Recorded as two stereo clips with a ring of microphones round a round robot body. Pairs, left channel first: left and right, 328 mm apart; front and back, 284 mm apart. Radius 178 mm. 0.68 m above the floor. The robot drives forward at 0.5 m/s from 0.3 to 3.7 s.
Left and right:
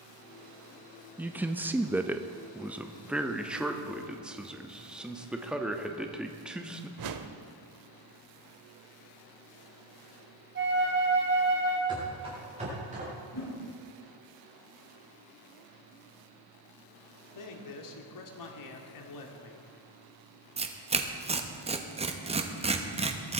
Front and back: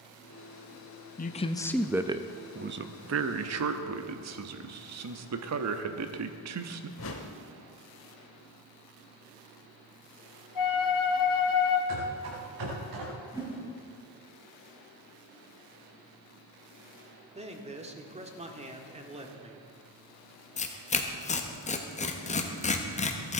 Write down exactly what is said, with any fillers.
You can see that it was a very short-bladed scissors, since the cutter had to take two snips. Saying this, he pressed my hand and left me.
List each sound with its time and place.
1.2 s a man speaking: 10° right, 0.7 m; by 6.9 s 175° right, 1.1 m
7.0 s a whoosh: 55° right, 0.8 m
10.6 s a flute: 30° right, 2 m
11.9 s running footsteps: 165° right, 7.5 m; by 13.1 s 155° right, 6.5 m
13.3 s a whoosh: 105° left, 6.5 m
17.4 s a man speaking: 115° left, 2.0 m
20.6 s tearing paper: 35° right, 1.3 m